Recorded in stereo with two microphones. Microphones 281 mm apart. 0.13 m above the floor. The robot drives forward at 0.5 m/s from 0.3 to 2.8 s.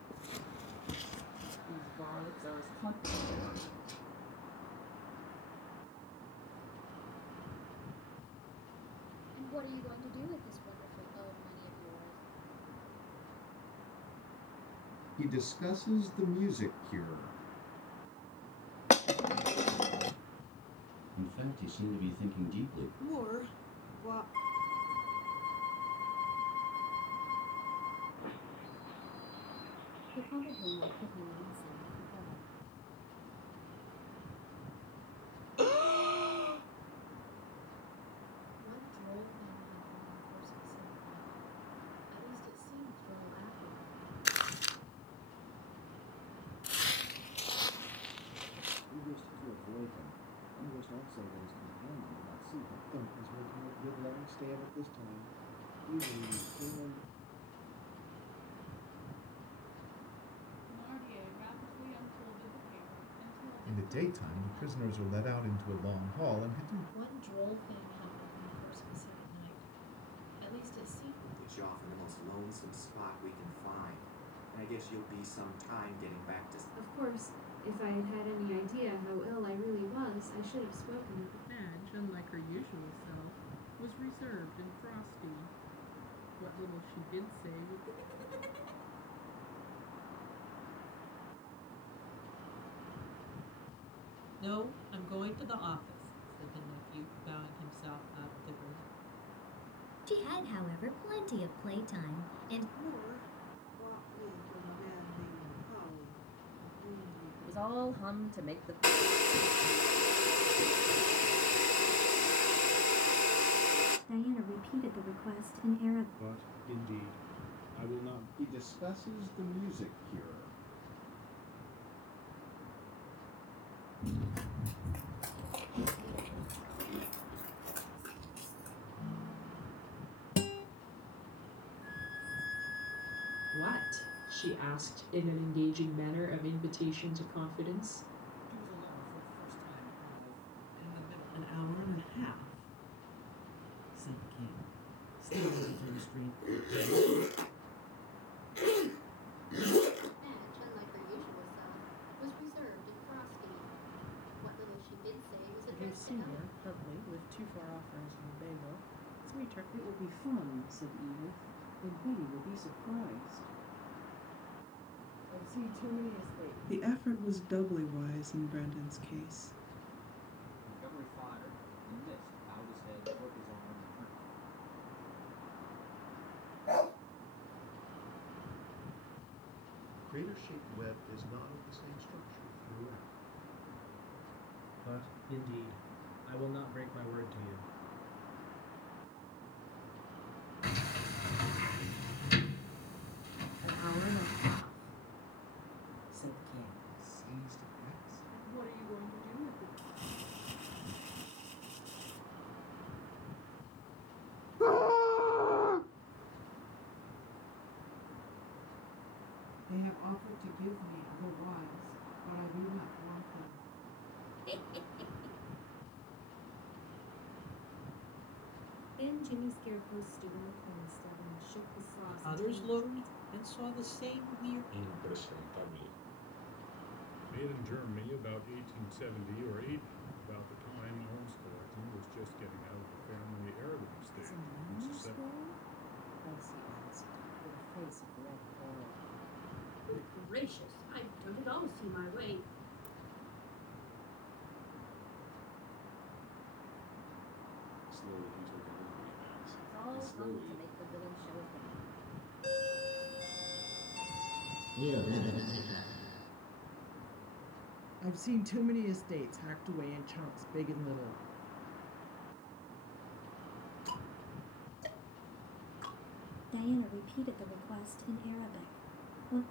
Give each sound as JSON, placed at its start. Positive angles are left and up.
{"t": 0.1, "sound": "scissors", "side_deg": 20, "distance_m": 1.5}
{"t": 1.7, "sound": "a woman speaking", "side_deg": 10, "distance_m": 3.5}
{"t": 3.0, "sound": "a gunshot", "side_deg": 30, "distance_m": 3.5}
{"t": 9.3, "sound": "a woman speaking", "side_deg": 15, "distance_m": 2.5}
{"t": 15.2, "sound": "a man speaking", "side_deg": 50, "distance_m": 2.0}
{"t": 18.9, "sound": "breaking glass", "side_deg": 25, "distance_m": 0.6}
{"t": 21.2, "sound": "a man speaking", "side_deg": -70, "distance_m": 2.5}
{"t": 23.0, "sound": "a woman speaking", "side_deg": 20, "distance_m": 1.1}
{"t": 24.3, "sound": "a violin", "side_deg": -80, "distance_m": 3.5}
{"t": 28.2, "sound": "a squeak", "side_deg": 70, "distance_m": 4.0}
{"t": 30.1, "sound": "a woman speaking", "side_deg": 15, "distance_m": 4.0}
{"t": 35.6, "sound": "a gasp", "side_deg": -65, "distance_m": 1.9}
{"t": 38.6, "sound": "a woman speaking", "side_deg": -60, "distance_m": 4.0}
{"t": 44.2, "sound": "crumpling", "side_deg": 40, "distance_m": 1.1}
{"t": 46.6, "sound": "footsteps", "side_deg": 60, "distance_m": 0.6}
{"t": 48.9, "sound": "a man speaking", "side_deg": 20, "distance_m": 1.7}
{"t": 52.9, "sound": "a man speaking", "side_deg": -35, "distance_m": 3.0}
{"t": 56.0, "sound": "cutlery clinking", "side_deg": -45, "distance_m": 5.5}
{"t": 60.7, "sound": "a woman speaking", "side_deg": -25, "distance_m": 3.0}
{"t": 63.7, "sound": "a man speaking", "side_deg": -35, "distance_m": 2.0}
{"t": 66.9, "sound": "a woman speaking", "side_deg": 65, "distance_m": 3.0}
{"t": 71.2, "sound": "a man speaking", "side_deg": 45, "distance_m": 5.5}
{"t": 76.8, "sound": "a woman speaking", "side_deg": -50, "distance_m": 2.5}
{"t": 81.5, "sound": "a woman speaking", "side_deg": 55, "distance_m": 2.0}
{"t": 87.9, "sound": "laughter", "side_deg": -20, "distance_m": 1.7}
{"t": 94.4, "sound": "a woman speaking", "side_deg": -20, "distance_m": 1.7}
{"t": 100.1, "sound": "a woman speaking", "side_deg": 45, "distance_m": 1.4}
{"t": 102.8, "sound": "a woman speaking", "side_deg": 50, "distance_m": 5.5}
{"t": 107.4, "sound": "a woman speaking", "side_deg": -10, "distance_m": 2.0}
{"t": 108.8, "sound": "a hair dryer", "side_deg": 70, "distance_m": 0.7}
{"t": 114.1, "sound": "a woman speaking", "side_deg": -5, "distance_m": 1.4}
{"t": 116.2, "sound": "a man speaking", "side_deg": -25, "distance_m": 2.5}
{"t": 118.4, "sound": "a man speaking", "side_deg": -20, "distance_m": 3.0}
{"t": 124.0, "sound": "running footsteps", "side_deg": 5, "distance_m": 3.5}
{"t": 128.8, "sound": "a ringtone", "side_deg": 75, "distance_m": 5.0}
{"t": 130.4, "sound": "a guitar", "side_deg": 65, "distance_m": 0.8}
{"t": 131.8, "sound": "a flute", "side_deg": -50, "distance_m": 2.5}
{"t": 133.5, "sound": "a woman speaking", "side_deg": -50, "distance_m": 5.0}
{"t": 138.5, "sound": "a man speaking", "side_deg": -60, "distance_m": 3.0}
{"t": 141.3, "sound": "a woman speaking", "side_deg": 60, "distance_m": 3.5}
{"t": 145.3, "sound": "a zipper", "side_deg": 50, "distance_m": 4.0}
{"t": 150.2, "sound": "a woman speaking", "side_deg": -70, "distance_m": 4.5}
{"t": 155.7, "sound": "a woman speaking", "side_deg": -5, "distance_m": 1.6}
{"t": 159.7, "sound": "a woman speaking", "side_deg": -10, "distance_m": 1.8}
{"t": 165.3, "sound": "a woman speaking", "side_deg": -30, "distance_m": 4.5}
{"t": 166.7, "sound": "a woman speaking", "side_deg": 0, "distance_m": 1.8}
{"t": 170.7, "sound": "a man speaking", "side_deg": -10, "distance_m": 3.0}
{"t": 173.1, "sound": "a cowbell", "side_deg": -25, "distance_m": 1.8}
{"t": 176.7, "sound": "a dog barking", "side_deg": 35, "distance_m": 2.5}
{"t": 180.0, "sound": "a man speaking", "side_deg": -20, "distance_m": 1.6}
{"t": 184.8, "sound": "a man speaking", "side_deg": 45, "distance_m": 1.8}
{"t": 190.6, "sound": "a sliding door", "side_deg": 35, "distance_m": 1.0}
{"t": 193.6, "sound": "a woman speaking", "side_deg": 70, "distance_m": 5.0}
{"t": 196.9, "sound": "a man speaking", "side_deg": -50, "distance_m": 6.5}
{"t": 198.3, "sound": "a woman speaking", "side_deg": 30, "distance_m": 1.6}
{"t": 199.8, "sound": "crumpling", "side_deg": -25, "distance_m": 1.5}
{"t": 204.6, "sound": "a scream", "side_deg": 15, "distance_m": 1.1}
{"t": 209.7, "sound": "a woman speaking", "side_deg": -70, "distance_m": 3.0}
{"t": 214.5, "sound": "laughter", "side_deg": 20, "distance_m": 2.5}
{"t": 219.0, "sound": "a woman speaking", "side_deg": 55, "distance_m": 3.5}
{"t": 222.1, "sound": "a man speaking", "side_deg": 20, "distance_m": 1.3}
{"t": 224.7, "sound": "a man speaking", "side_deg": -60, "distance_m": 4.5}
{"t": 227.3, "sound": "a man speaking", "side_deg": 40, "distance_m": 2.5}
{"t": 234.1, "sound": "a woman speaking", "side_deg": 10, "distance_m": 2.5}
{"t": 239.9, "sound": "a woman speaking", "side_deg": 60, "distance_m": 4.5}
{"t": 242.8, "sound": "a ringtone", "side_deg": -55, "distance_m": 6.0}
{"t": 247.9, "sound": "a man speaking", "side_deg": -45, "distance_m": 5.0}
{"t": 249.6, "sound": "a woman speaking", "side_deg": -5, "distance_m": 2.5}
{"t": 252.4, "sound": "a doorbell", "side_deg": -30, "distance_m": 1.9}
{"t": 258.0, "sound": "a woman speaking", "side_deg": -35, "distance_m": 1.9}
{"t": 263.9, "sound": "ticking", "side_deg": -45, "distance_m": 5.0}
{"t": 266.5, "sound": "a woman speaking", "side_deg": 15, "distance_m": 3.5}